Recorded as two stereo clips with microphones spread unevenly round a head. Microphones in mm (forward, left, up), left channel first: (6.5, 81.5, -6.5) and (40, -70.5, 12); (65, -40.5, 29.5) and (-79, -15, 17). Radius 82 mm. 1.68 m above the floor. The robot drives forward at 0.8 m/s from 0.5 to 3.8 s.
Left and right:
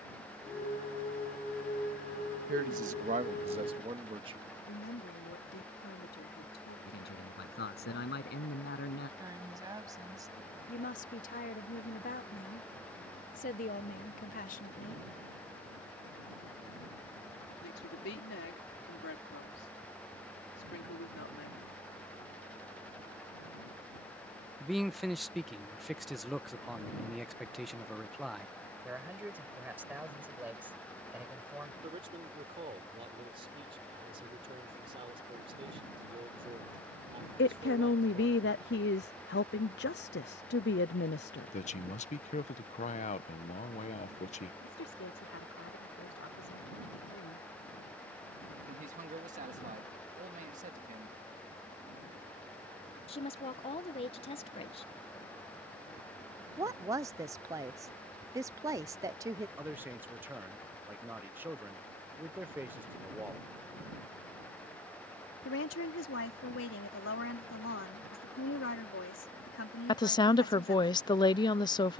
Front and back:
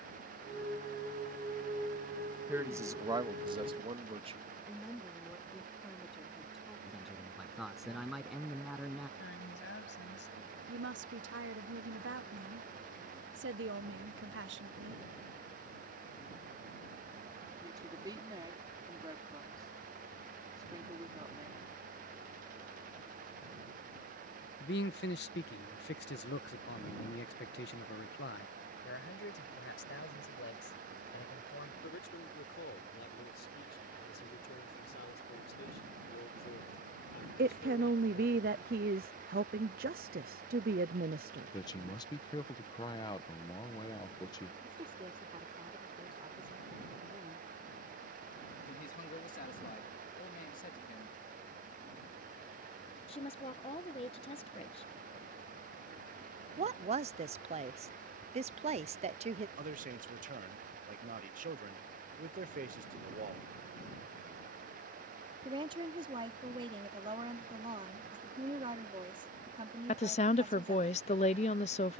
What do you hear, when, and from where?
2.5 s a man speaking: 110° right; by 4.5 s 135° right
4.7 s a woman speaking: 80° left
6.9 s a man speaking: 80° left
9.2 s a woman speaking: 10° right
10.7 s a woman speaking: 150° left
17.6 s a woman speaking: 100° left
24.6 s a man speaking: 10° left
28.9 s a man speaking: straight ahead
31.8 s a man speaking: 20° right
37.4 s a woman speaking: 135° left
41.5 s a man speaking: 55° left
44.6 s a woman speaking: 105° left
48.7 s a man speaking: 40° right
53.1 s a woman speaking: 50° left
56.6 s a woman speaking: 145° right
59.6 s a man speaking: 155° right
65.5 s a woman speaking: 105° left
69.9 s a woman speaking: 35° left